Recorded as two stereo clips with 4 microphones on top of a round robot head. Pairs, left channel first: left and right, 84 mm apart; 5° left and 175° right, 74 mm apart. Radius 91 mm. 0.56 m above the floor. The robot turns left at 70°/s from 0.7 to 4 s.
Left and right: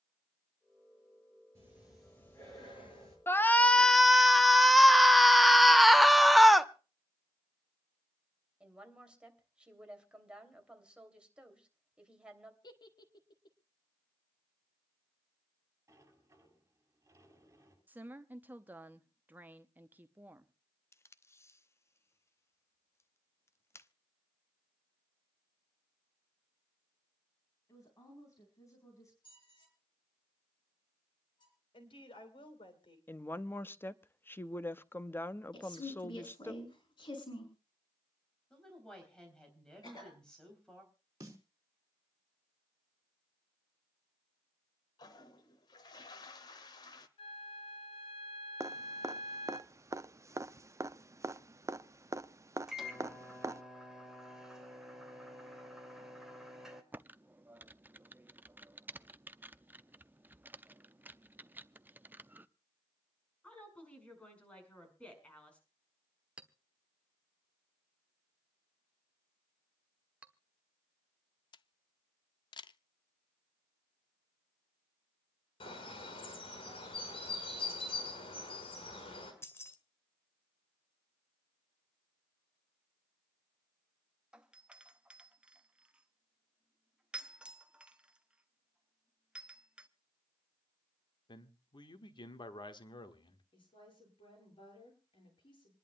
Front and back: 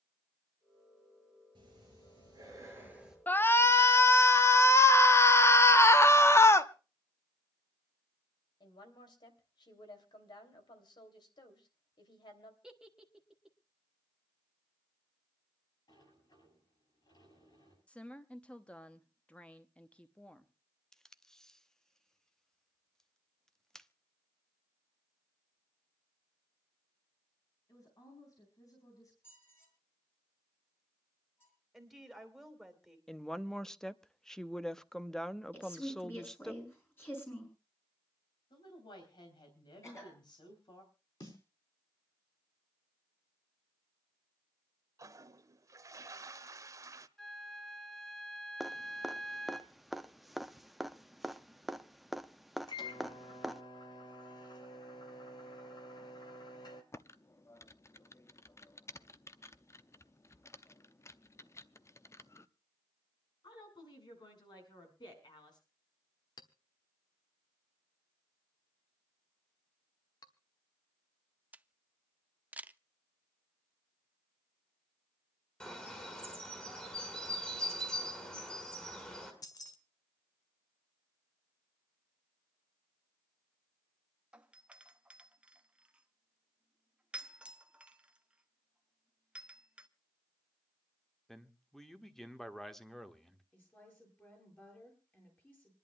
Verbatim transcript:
In one more step, she would have come down upon the soldier's toes if he had not. Simmer until done, drain, and keep warm. It was almost a physical dis- Indeed, I will wed thee. In one more step, she would have come down upon the soldier's toes. Kiss me. The little white hen had never been so far. I don't believe you're going to like her a bit, Alice. Then will you begin by rising early and a slice of bread and butter and a piece of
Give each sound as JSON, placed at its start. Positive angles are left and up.
{"t": 1.6, "sound": "breathing", "azimuth_deg": -150, "distance_m": 7.0}
{"t": 3.3, "sound": "a shout", "azimuth_deg": 50, "distance_m": 1.1}
{"t": 8.6, "sound": "a woman speaking", "azimuth_deg": -10, "distance_m": 3.0}
{"t": 12.6, "sound": "a giggle", "azimuth_deg": 105, "distance_m": 1.9}
{"t": 15.9, "sound": "a sliding door", "azimuth_deg": -30, "distance_m": 8.5}
{"t": 17.9, "sound": "a woman speaking", "azimuth_deg": -50, "distance_m": 0.9}
{"t": 20.9, "sound": "tape being pulled", "azimuth_deg": 80, "distance_m": 1.0}
{"t": 27.7, "sound": "a woman speaking", "azimuth_deg": 40, "distance_m": 4.5}
{"t": 29.2, "sound": "a squeak", "azimuth_deg": 60, "distance_m": 5.5}
{"t": 31.7, "sound": "a woman speaking", "azimuth_deg": 90, "distance_m": 3.5}
{"t": 33.1, "sound": "a woman speaking", "azimuth_deg": 75, "distance_m": 0.8}
{"t": 35.5, "sound": "a woman speaking", "azimuth_deg": 65, "distance_m": 7.0}
{"t": 38.5, "sound": "a woman speaking", "azimuth_deg": 10, "distance_m": 4.0}
{"t": 39.8, "sound": "a cough", "azimuth_deg": 50, "distance_m": 10.0}
{"t": 41.2, "sound": "a snare drum", "azimuth_deg": -35, "distance_m": 4.0}
{"t": 45.0, "sound": "a toilet flushing", "azimuth_deg": 135, "distance_m": 1.0}
{"t": 47.2, "sound": "a flute", "azimuth_deg": 90, "distance_m": 0.9}
{"t": 48.6, "sound": "dripping", "azimuth_deg": -90, "distance_m": 0.7}
{"t": 52.7, "sound": "a microwave", "azimuth_deg": -5, "distance_m": 2.5}
{"t": 56.9, "sound": "typing on a keyboard", "azimuth_deg": -30, "distance_m": 0.7}
{"t": 63.4, "sound": "a woman speaking", "azimuth_deg": 15, "distance_m": 6.0}
{"t": 66.4, "sound": "a clink", "azimuth_deg": -15, "distance_m": 1.3}
{"t": 71.5, "sound": "a camera shutter", "azimuth_deg": 115, "distance_m": 0.5}
{"t": 75.6, "sound": "a bird", "azimuth_deg": 80, "distance_m": 5.5}
{"t": 79.4, "sound": "keys jangling", "azimuth_deg": 30, "distance_m": 2.0}
{"t": 84.3, "sound": "a doorbell", "azimuth_deg": -140, "distance_m": 1.2}
{"t": 91.3, "sound": "a man speaking", "azimuth_deg": 85, "distance_m": 1.6}
{"t": 93.5, "sound": "a woman speaking", "azimuth_deg": 65, "distance_m": 10.0}